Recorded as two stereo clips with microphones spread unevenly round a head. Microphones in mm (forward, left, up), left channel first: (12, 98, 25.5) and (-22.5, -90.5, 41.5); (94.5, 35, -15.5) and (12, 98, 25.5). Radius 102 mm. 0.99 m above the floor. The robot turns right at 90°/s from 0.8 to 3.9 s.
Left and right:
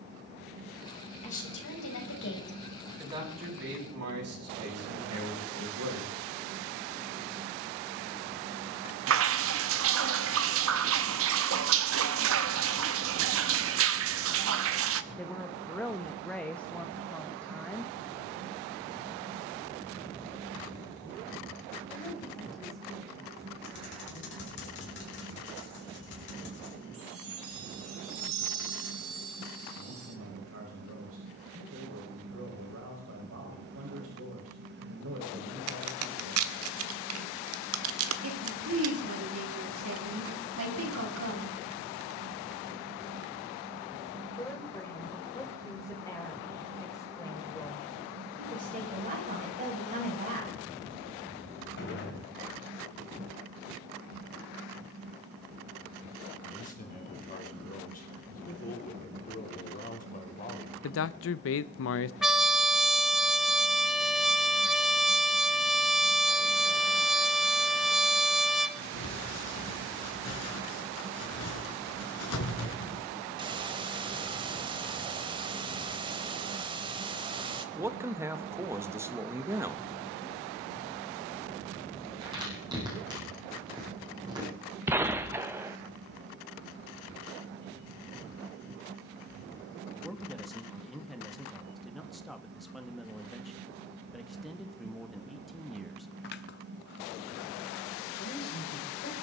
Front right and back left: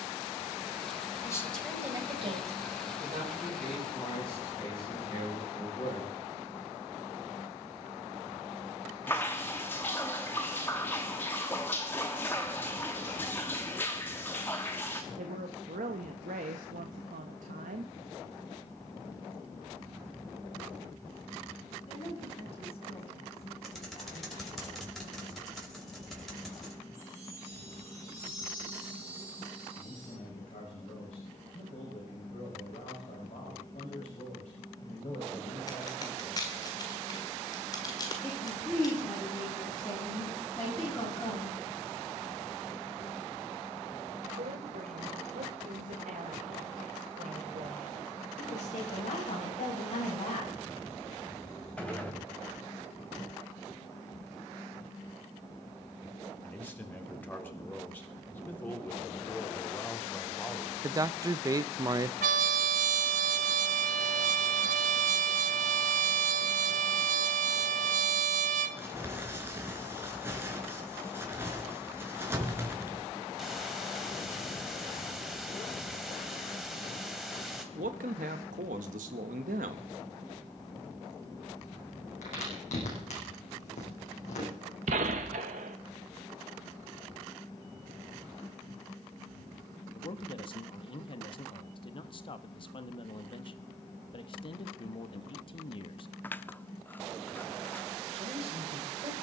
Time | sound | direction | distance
1.2 | a woman speaking | 20° left | 5 m
3.0 | a man speaking | straight behind | 8 m
9.1 | dripping | 120° right | 0.8 m
15.2 | a woman speaking | 165° left | 1.0 m
21.9 | a woman speaking | 10° right | 8 m
23.6 | typing on a keyboard | 50° left | 5.5 m
26.9 | a chime | 115° right | 3.5 m
29.8 | a man speaking | 80° right | 5.5 m
35.7 | a crack | 115° right | 1.4 m
38.2 | a woman speaking | 110° right | 6 m
44.2 | a woman speaking | 155° left | 5 m
48.4 | a woman speaking | 50° right | 7 m
51.8 | a gunshot | 45° left | 3.5 m
56.4 | a man speaking | 30° left | 3.5 m
60.8 | a man speaking | 75° left | 0.5 m
62.2 | a trumpet | 170° left | 0.7 m
68.8 | crumpling | 80° left | 4 m
73.4 | a hiss | 155° right | 1.0 m
77.8 | a man speaking | straight behind | 1.2 m
82.2 | a crack | 30° right | 8.5 m
84.9 | a gunshot | straight behind | 1.3 m
90.0 | a man speaking | 10° right | 1.4 m
96.2 | scissors | 50° left | 0.6 m
98.1 | a woman speaking | 120° left | 4 m